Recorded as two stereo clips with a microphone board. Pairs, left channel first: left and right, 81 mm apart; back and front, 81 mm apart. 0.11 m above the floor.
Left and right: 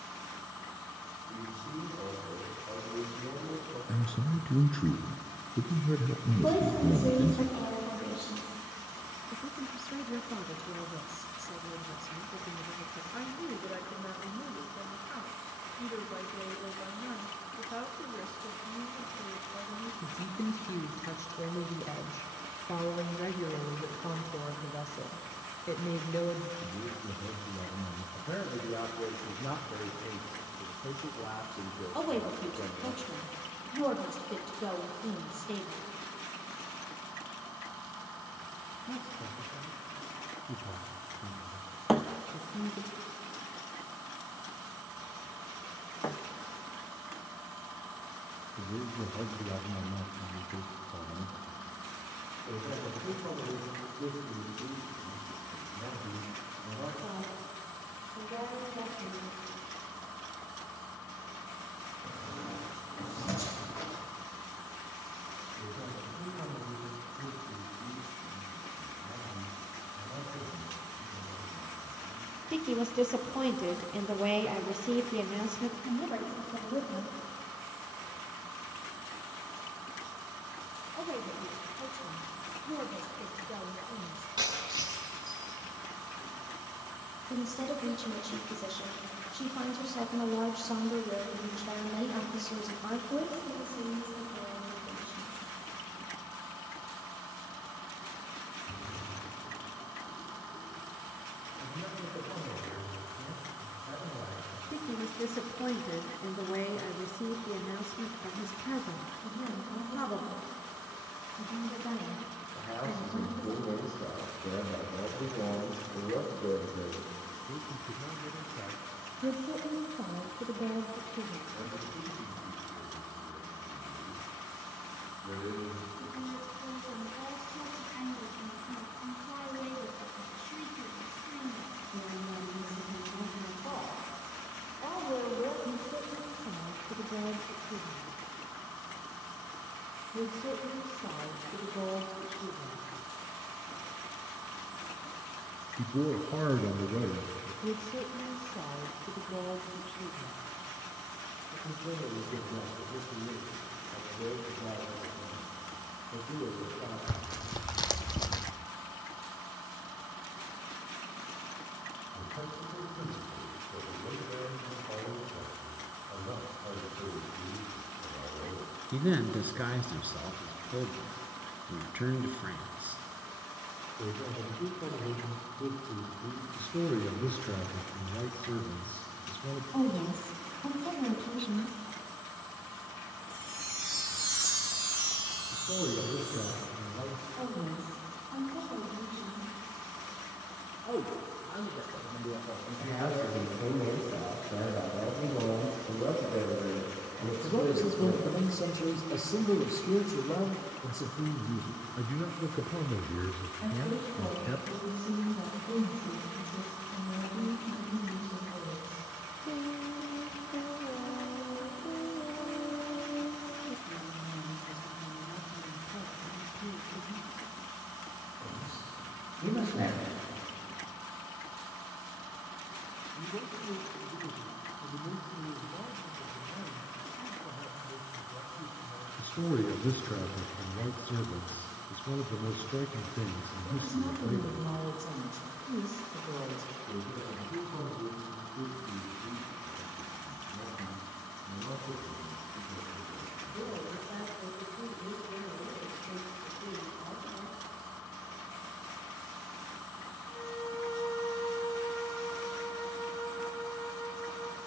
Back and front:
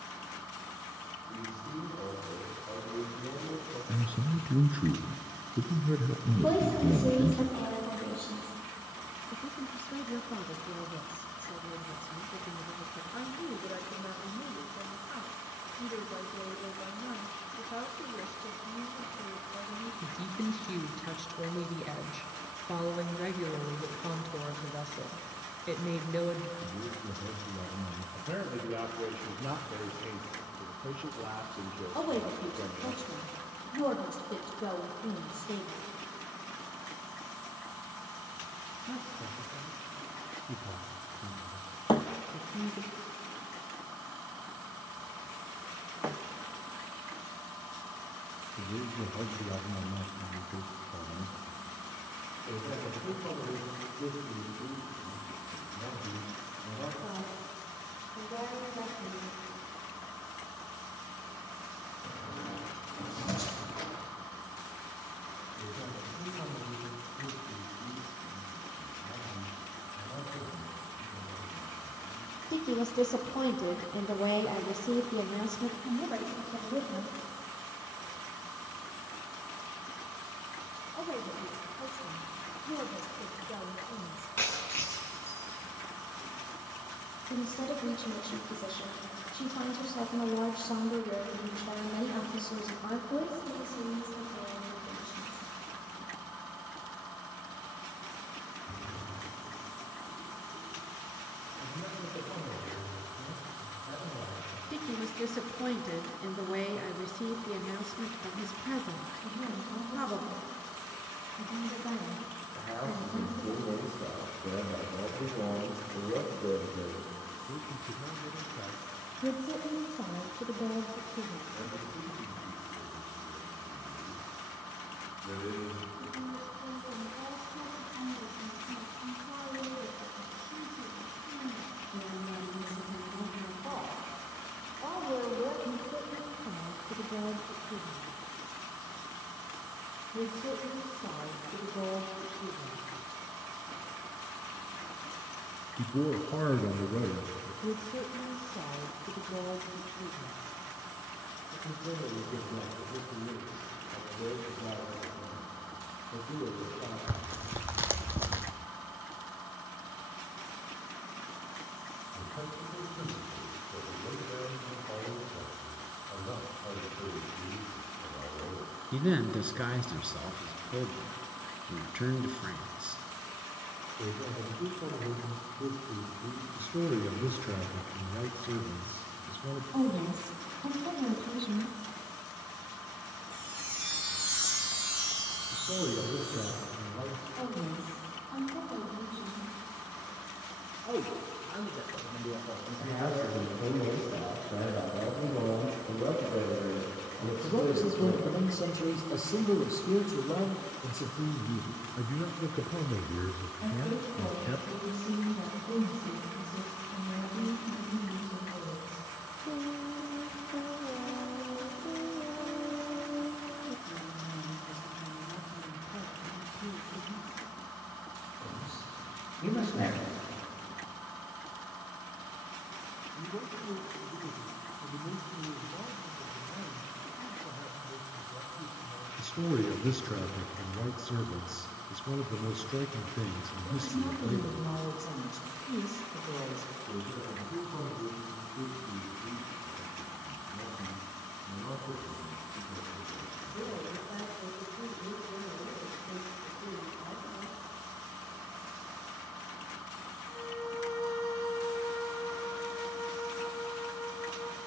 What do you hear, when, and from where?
1.3 s a man speaking: 155° right, 8 m
3.9 s a man speaking: 30° left, 1.1 m
6.4 s a woman speaking: 120° left, 8.5 m
9.3 s a woman speaking: straight behind, 1.2 m
13.1 s a woman speaking: 160° left, 2 m
20.0 s a woman speaking: 95° left, 1.7 m
26.6 s a man speaking: 55° left, 2 m
28.1 s a man speaking: 70° left, 2.5 m
31.9 s a woman speaking: 170° left, 3 m
38.9 s a man speaking: 115° left, 2.5 m
41.9 s a thud: straight behind, 1.0 m
46.0 s a thud: 60° left, 2 m
48.6 s a man speaking: 170° left, 2 m
52.5 s a man speaking: 140° right, 9 m
57.0 s a woman speaking: 145° right, 8.5 m
62.0 s a squeak: 145° left, 9.5 m
65.6 s a man speaking: 125° right, 7 m
72.5 s a woman speaking: 165° right, 2 m
75.8 s a woman speaking: 105° left, 6 m
81.0 s a woman speaking: 140° right, 2.5 m
84.4 s breaking glass: 120° right, 8.5 m
87.3 s a woman speaking: straight behind, 4.5 m
93.1 s a woman speaking: 160° right, 6 m
98.7 s a splash: 135° left, 8 m
101.6 s a man speaking: 175° right, 8 m
104.7 s a woman speaking: 105° left, 1.7 m
109.2 s a woman speaking: 115° left, 5.5 m
112.5 s a man speaking: 125° left, 5.5 m
117.5 s a man speaking: 165° left, 1.5 m
119.2 s a woman speaking: 115° right, 2.5 m
121.5 s a man speaking: 140° right, 6.5 m
126.0 s a woman speaking: 15° left, 3 m
131.9 s a woman speaking: 165° left, 7.5 m
133.6 s a woman speaking: 90° left, 6.5 m
135.7 s a woman speaking: 115° right, 1.9 m
140.1 s a woman speaking: straight behind, 4.5 m
145.8 s a man speaking: 135° right, 1.3 m
147.6 s a woman speaking: 170° left, 2 m
151.5 s a man speaking: 175° right, 7 m
157.1 s tearing paper: 60° left, 0.7 m
162.1 s a man speaking: 115° right, 5 m
168.9 s a man speaking: 55° right, 1.2 m
174.0 s a man speaking: 25° left, 2.5 m
176.6 s a man speaking: 40° left, 1.9 m
179.7 s a woman speaking: 20° left, 3 m
183.3 s a chime: 150° right, 5.5 m
185.5 s a man speaking: 110° left, 4.5 m
187.4 s a woman speaking: 135° right, 8 m
190.8 s a man speaking: 115° left, 2.5 m
192.8 s a man speaking: 155° left, 8.5 m
197.4 s a man speaking: 135° left, 3 m
202.0 s a man speaking: 150° left, 1.2 m
203.6 s a woman speaking: 160° left, 8.5 m
209.4 s singing: 120° left, 1.5 m
213.9 s a woman speaking: 110° left, 4 m
218.4 s a man speaking: 145° right, 9 m
223.2 s a man speaking: 130° left, 3.5 m
229.2 s a man speaking: 75° left, 1.5 m
233.7 s a woman speaking: 140° right, 4.5 m
236.9 s a man speaking: 120° right, 6.5 m
243.4 s a woman speaking: 170° left, 9.5 m
250.3 s a violin: 140° left, 4.5 m